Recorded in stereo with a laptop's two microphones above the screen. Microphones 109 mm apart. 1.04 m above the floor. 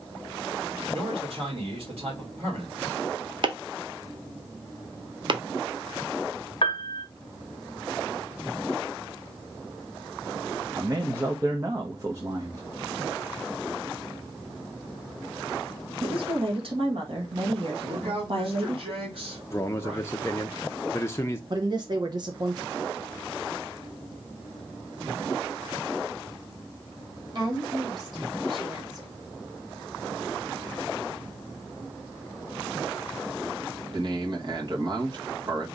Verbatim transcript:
Nor is the Chinese the type of permanent. A man is out there now with those lines. He was related to my mother many years ago by a lady. Braun was of this opinion. That as soon as... But in this they were disappointed. And most, she answered. The name and amount are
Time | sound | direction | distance
0.9 | a man speaking | 75° right (ahead or behind) | 2.5 m
3.4 | chopping | 50° right (ahead or behind) | 0.7 m
6.6 | a piano | 60° left (ahead or behind) | 0.9 m
10.8 | a man speaking | 30° right (ahead or behind) | 0.9 m
16.0 | a woman speaking | 60° right (ahead or behind) | 1.6 m
17.8 | a man speaking | 65° right (ahead or behind) | 2 m
19.5 | a man speaking | 25° left (ahead or behind) | 0.5 m
21.5 | a man speaking | 45° right (ahead or behind) | 0.8 m
27.4 | a woman speaking | 45° right (ahead or behind) | 1.9 m
33.9 | a man speaking | 45° right (ahead or behind) | 1.4 m